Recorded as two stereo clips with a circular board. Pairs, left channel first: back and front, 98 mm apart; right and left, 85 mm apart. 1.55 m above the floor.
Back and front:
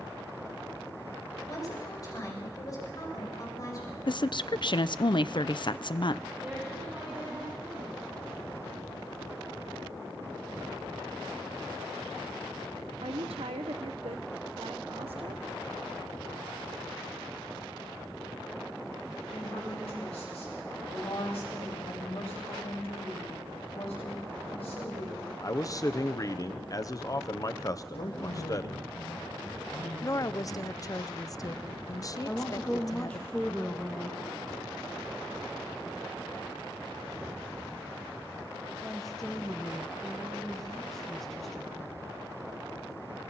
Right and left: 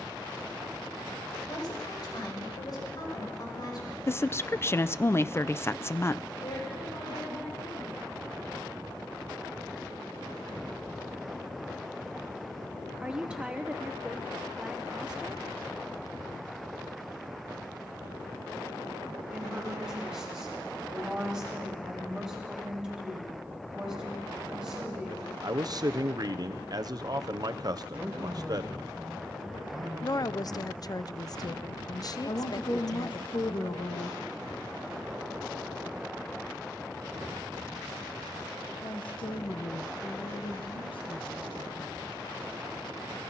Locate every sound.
1.5 s a woman speaking: 125° right, 6 m
4.1 s a woman speaking: 145° right, 0.5 m
6.4 s a woman speaking: 70° right, 7.5 m
13.0 s a woman speaking: 10° left, 1.0 m
19.3 s a woman speaking: 175° left, 9.5 m
25.4 s a man speaking: 125° left, 1.1 m
27.8 s a man speaking: 165° left, 1.7 m
30.0 s a woman speaking: 125° right, 0.5 m
32.3 s a woman speaking: 105° right, 1.6 m
38.8 s a woman speaking: 95° right, 1.4 m